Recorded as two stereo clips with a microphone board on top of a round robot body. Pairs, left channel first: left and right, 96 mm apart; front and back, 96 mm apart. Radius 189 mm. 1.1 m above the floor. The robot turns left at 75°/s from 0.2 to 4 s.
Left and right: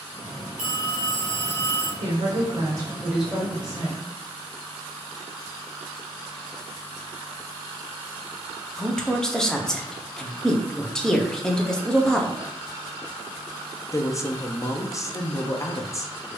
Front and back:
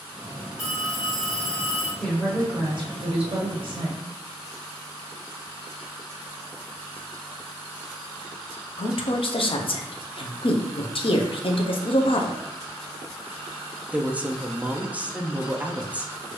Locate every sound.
0.6 s a phone ringing: 100° right, 0.6 m; by 1.9 s 165° left, 0.6 m
2.0 s a woman speaking: 85° right, 1.2 m; by 4.1 s 125° left, 1.2 m
8.8 s a woman speaking: 10° left, 0.8 m
13.9 s a woman speaking: 115° left, 0.7 m